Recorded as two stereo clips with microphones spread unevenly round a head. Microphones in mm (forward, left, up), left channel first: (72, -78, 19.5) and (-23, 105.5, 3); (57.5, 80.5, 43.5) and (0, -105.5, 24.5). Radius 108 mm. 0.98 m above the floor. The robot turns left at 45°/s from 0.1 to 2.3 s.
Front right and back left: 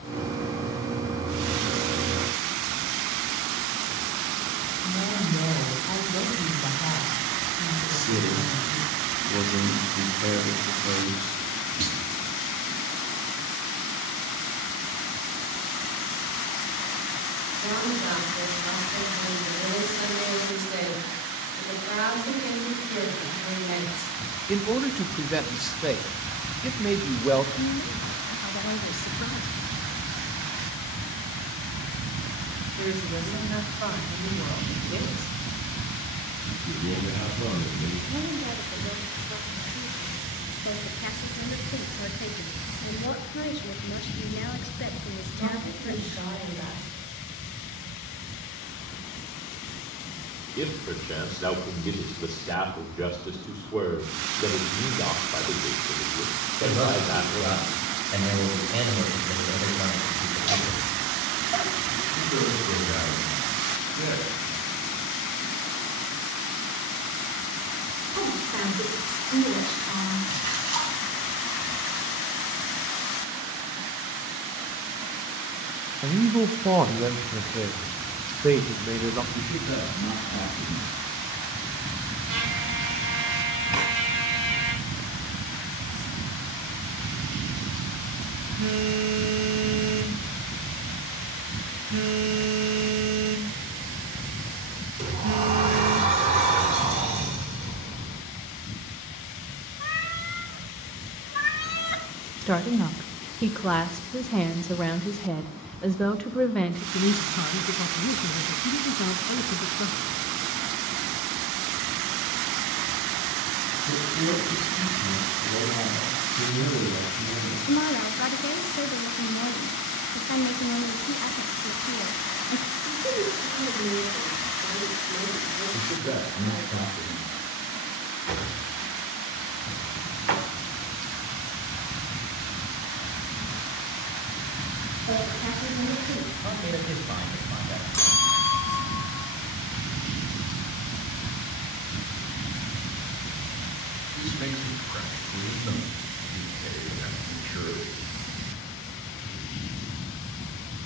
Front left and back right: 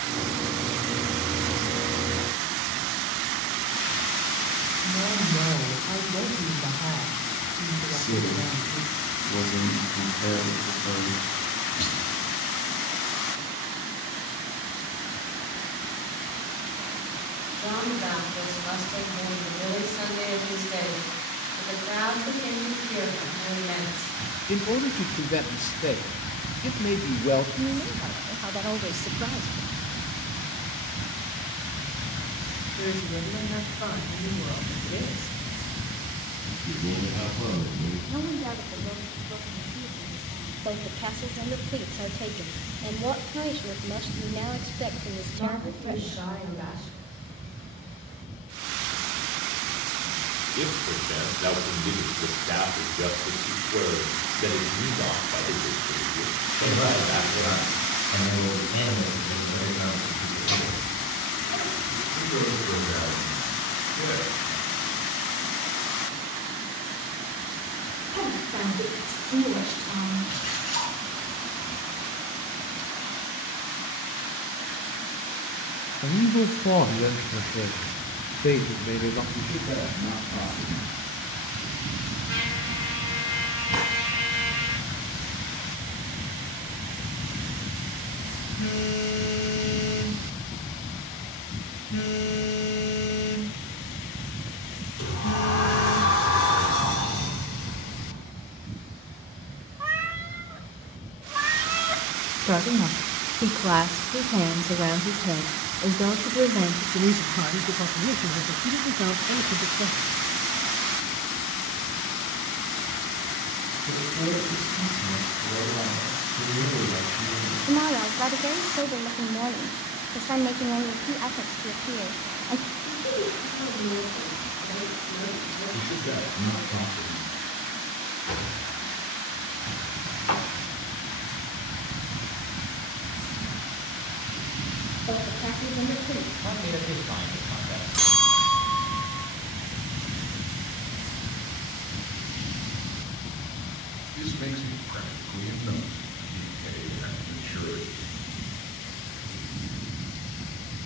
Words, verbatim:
No, no, I don't use Bahara, interrupted Cyril Francis. wasn't prepared for hers. John the Baptist must have been the early Sunday of his day, for the crowd began to hear him in their midst. In order to prevent mistake, it may be well to remember how that always surprised me. There is room to have fun in the world as it is. There's room to have fun, isn't there? No one doubt that the work is broken completely. Both the castles and the fleets are taken, and what punishment must we now expect from this terrible threat? Shy in that. If perchance thou committest the staff of justice to swerve, then it be not by the weight of it, but it must be forgotten, and there will be animals and many other garments of people here. Who does bring down? Yes. Confound it, it's foolish, Tom. An evil thought went in her head. Satan made her not be sure. That's not possible. Starting up, he clasped his hands around his head as though to prevent the release of time before permission had repeatedly found eloquent expression. Put forth discontent or allow to merely what you will know. Tomorrow brought a very sober-looking morning, the sun making only a few efforts to appear, and he seemed proud of Mary, slightly smirking. You should best not talk to him. Both the castles and the fleets. Tom made up his mind to find out. This makes it practically a nun, decay and maturity.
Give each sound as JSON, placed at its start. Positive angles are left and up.
{"t": 4.8, "sound": "a woman speaking", "azimuth_deg": 150, "distance_m": 3.0}
{"t": 7.8, "sound": "a man speaking", "azimuth_deg": 100, "distance_m": 1.8}
{"t": 11.8, "sound": "a clunk", "azimuth_deg": 105, "distance_m": 5.5}
{"t": 17.6, "sound": "a woman speaking", "azimuth_deg": 165, "distance_m": 6.5}
{"t": 24.5, "sound": "a man speaking", "azimuth_deg": 35, "distance_m": 0.8}
{"t": 27.6, "sound": "a woman speaking", "azimuth_deg": -35, "distance_m": 0.7}
{"t": 32.8, "sound": "a woman speaking", "azimuth_deg": 110, "distance_m": 2.0}
{"t": 36.5, "sound": "a man speaking", "azimuth_deg": 170, "distance_m": 8.5}
{"t": 38.1, "sound": "a woman speaking", "azimuth_deg": 175, "distance_m": 2.0}
{"t": 40.6, "sound": "a woman speaking", "azimuth_deg": -60, "distance_m": 1.0}
{"t": 45.3, "sound": "a woman speaking", "azimuth_deg": 165, "distance_m": 4.5}
{"t": 50.6, "sound": "a man speaking", "azimuth_deg": -160, "distance_m": 1.8}
{"t": 56.6, "sound": "a man speaking", "azimuth_deg": 85, "distance_m": 3.0}
{"t": 60.5, "sound": "laughter", "azimuth_deg": 85, "distance_m": 6.5}
{"t": 62.1, "sound": "a man speaking", "azimuth_deg": 105, "distance_m": 4.5}
{"t": 68.1, "sound": "a woman speaking", "azimuth_deg": -175, "distance_m": 3.5}
{"t": 70.3, "sound": "a splash", "azimuth_deg": 135, "distance_m": 4.0}
{"t": 76.0, "sound": "a man speaking", "azimuth_deg": 45, "distance_m": 0.8}
{"t": 79.3, "sound": "a man speaking", "azimuth_deg": 135, "distance_m": 7.0}
{"t": 82.3, "sound": "a trumpet", "azimuth_deg": 140, "distance_m": 7.5}
{"t": 83.7, "sound": "a drawer", "azimuth_deg": 180, "distance_m": 4.5}
{"t": 88.6, "sound": "a phone buzzing", "azimuth_deg": 95, "distance_m": 0.8}
{"t": 95.0, "sound": "a sliding door", "azimuth_deg": 60, "distance_m": 2.5}
{"t": 99.8, "sound": "a cat meowing", "azimuth_deg": -25, "distance_m": 1.0}
{"t": 102.4, "sound": "a woman speaking", "azimuth_deg": -155, "distance_m": 0.8}
{"t": 106.9, "sound": "a man speaking", "azimuth_deg": -80, "distance_m": 0.6}
{"t": 113.9, "sound": "a man speaking", "azimuth_deg": 135, "distance_m": 6.0}
{"t": 117.7, "sound": "a woman speaking", "azimuth_deg": -35, "distance_m": 0.7}
{"t": 122.8, "sound": "a woman speaking", "azimuth_deg": 70, "distance_m": 3.5}
{"t": 125.7, "sound": "a man speaking", "azimuth_deg": 55, "distance_m": 3.5}
{"t": 128.3, "sound": "a drawer", "azimuth_deg": 80, "distance_m": 1.4}
{"t": 135.1, "sound": "a woman speaking", "azimuth_deg": 140, "distance_m": 2.5}
{"t": 136.4, "sound": "a man speaking", "azimuth_deg": 180, "distance_m": 3.5}
{"t": 137.9, "sound": "a bell", "azimuth_deg": -5, "distance_m": 0.8}
{"t": 144.1, "sound": "a man speaking", "azimuth_deg": 95, "distance_m": 3.5}